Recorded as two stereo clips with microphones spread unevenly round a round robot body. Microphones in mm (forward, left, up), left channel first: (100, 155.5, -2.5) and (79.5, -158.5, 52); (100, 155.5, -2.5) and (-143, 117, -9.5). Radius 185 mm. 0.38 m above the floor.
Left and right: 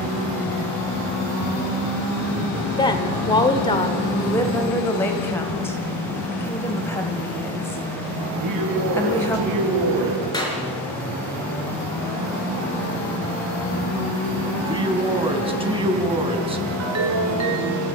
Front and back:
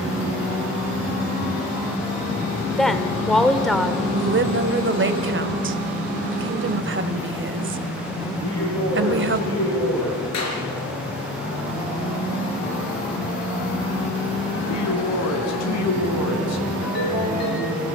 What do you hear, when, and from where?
2.7 s a woman speaking: 100° left, 1.3 m
4.1 s a woman speaking: 160° left, 1.6 m
8.4 s a man speaking: 70° right, 7.5 m
10.3 s a clap: 10° left, 5.5 m
14.7 s a man speaking: 20° right, 3 m
16.8 s a ringtone: 55° right, 3.5 m